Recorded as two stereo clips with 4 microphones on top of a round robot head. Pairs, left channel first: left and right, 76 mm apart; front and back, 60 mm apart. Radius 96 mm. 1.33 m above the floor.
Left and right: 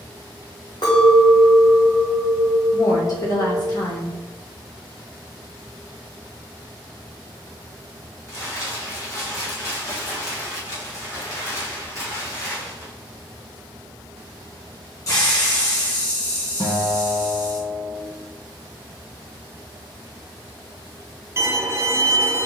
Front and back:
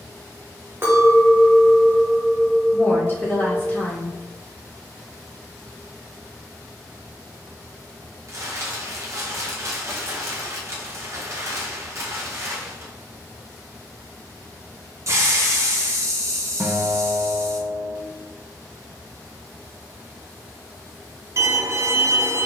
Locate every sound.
0.8 s a clink: 135° left, 0.9 m
2.7 s a woman speaking: 60° left, 2.0 m
8.3 s crumpling: 140° left, 1.6 m
15.1 s a hiss: 140° left, 1.3 m
16.6 s a guitar: 135° left, 0.9 m
21.4 s a violin: 145° right, 0.6 m